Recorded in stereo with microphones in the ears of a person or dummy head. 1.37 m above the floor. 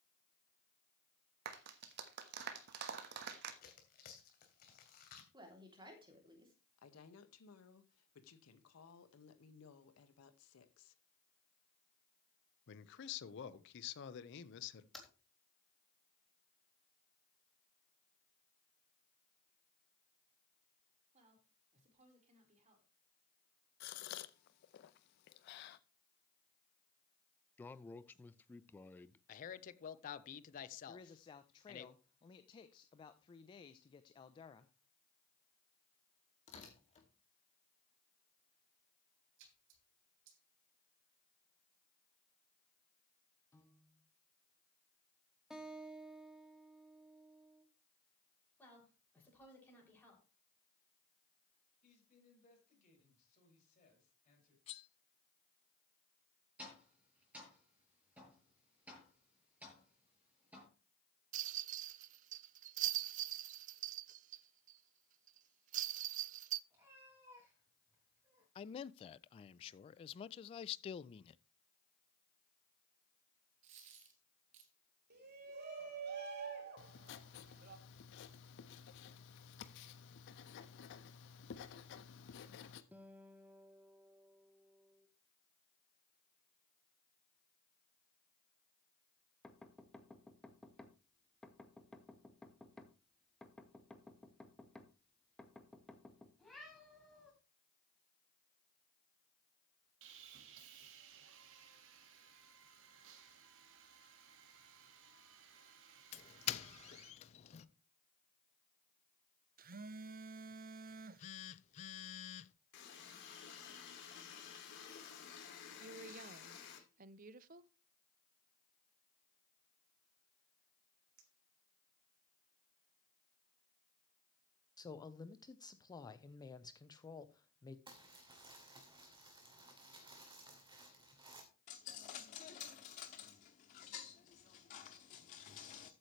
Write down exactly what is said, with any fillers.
Well, he tried to, at least. I dine out tomorrow, but you can call and let me know at about six. When Chris awoke, he saw that Amos had... Well, I suppose it cannot be helped. John Rokesmith replied, A heretic wilt thou be to thyself. There is a south trail, a... only it takes about three days to get to Eldara. Well, I suppose it cannot be helped. He's been investigating, so he says, answered... I meant that, I am sure, as much as I still mean it. And beautiful? So a limited supply in man's control may...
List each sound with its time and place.
1.4 s a clap: 55° right (ahead or behind), 1.4 m
3.6 s tearing paper: 50° left (ahead or behind), 2.5 m
5.3 s a woman speaking: 25° right (ahead or behind), 3 m
6.8 s a woman speaking: 80° left, 1.8 m
12.7 s a man speaking: 65° left (ahead or behind), 1.2 m
14.9 s typing on a keyboard: centre (ahead or behind), 3 m
21.1 s a woman speaking: 40° right (ahead or behind), 4.5 m
23.8 s a gasp: 55° left (ahead or behind), 0.8 m
27.6 s a man speaking: 10° left (ahead or behind), 0.8 m
29.3 s a man speaking: 45° left (ahead or behind), 1.0 m
30.9 s a man speaking: 30° left (ahead or behind), 0.8 m
36.5 s tearing paper: 40° left (ahead or behind), 2.5 m
39.4 s a splash: 60° right (ahead or behind), 3 m
43.5 s a piano: 15° left (ahead or behind), 1.9 m
45.5 s a guitar: centre (ahead or behind), 2 m
48.6 s a woman speaking: 10° left (ahead or behind), 6.5 m
51.8 s a man speaking: 45° left (ahead or behind), 6.5 m
54.7 s cutlery clinking: 35° left (ahead or behind), 0.8 m
56.6 s tapping: 10° right (ahead or behind), 6 m
61.3 s a rattle: 40° right (ahead or behind), 0.6 m
66.7 s a cat meowing: 15° right (ahead or behind), 7 m
68.5 s a man speaking: 35° left (ahead or behind), 0.6 m
73.6 s a dropped coin: 40° right (ahead or behind), 1.8 m
75.1 s a shout: 50° right (ahead or behind), 3 m
76.8 s writing: 65° left (ahead or behind), 1.2 m
82.9 s a guitar: 5° right (ahead or behind), 0.8 m
89.4 s knocking: 5° left (ahead or behind), 1.7 m
96.4 s a cat meowing: 5° left (ahead or behind), 4.5 m
100.0 s sawing: 75° right (ahead or behind), 1.9 m
106.1 s a doorbell: 35° left (ahead or behind), 0.8 m
109.6 s a phone buzzing: 45° right (ahead or behind), 0.5 m
110.9 s a phone buzzing: 40° left (ahead or behind), 0.7 m
112.7 s a running tap: 60° left (ahead or behind), 2.5 m
115.8 s a woman speaking: 45° right (ahead or behind), 0.7 m
121.2 s a clink: 40° right (ahead or behind), 2 m
124.8 s a woman speaking: 25° left (ahead or behind), 1.0 m
127.9 s crumpling: 25° right (ahead or behind), 2.5 m
131.7 s a dropped coin: 30° left (ahead or behind), 1.0 m